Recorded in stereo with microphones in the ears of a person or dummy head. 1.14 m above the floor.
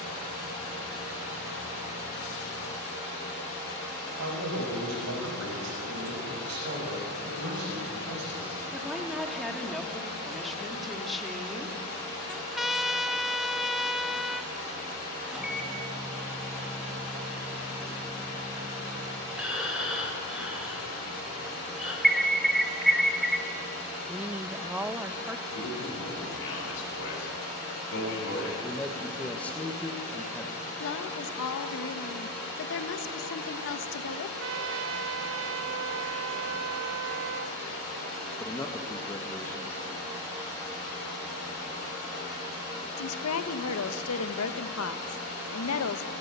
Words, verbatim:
How do old concrete notebooks help with literacy in high school? Have I not had enough of punishment and shame? We need all our parts to function. They make you feel sleepy and heavy. Love is all very well, but there must be something else to go with it. But enough of congratulations. Some scraggy myrtles stood in broken pots, and nettles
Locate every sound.
4.2 s a man speaking: 80° right, 5.5 m; by 8.6 s 65° right (ahead or behind), 8 m
8.7 s a woman speaking: 5° right (ahead or behind), 2.5 m
12.3 s a trumpet: 5° right (ahead or behind), 0.7 m
15.3 s a microwave: 5° right (ahead or behind), 1.8 m
19.3 s breathing: 5° right (ahead or behind), 6 m
22.0 s an alarm: 5° right (ahead or behind), 2 m
24.1 s a woman speaking: 5° right (ahead or behind), 0.7 m
25.5 s a man speaking: 65° left (ahead or behind), 7.5 m
28.6 s a man speaking: 10° left (ahead or behind), 1.3 m
30.8 s a woman speaking: 65° left (ahead or behind), 1.2 m
34.4 s a trumpet: 85° right, 0.8 m
38.4 s a man speaking: 15° left (ahead or behind), 1.3 m
43.0 s a woman speaking: 70° left (ahead or behind), 1.2 m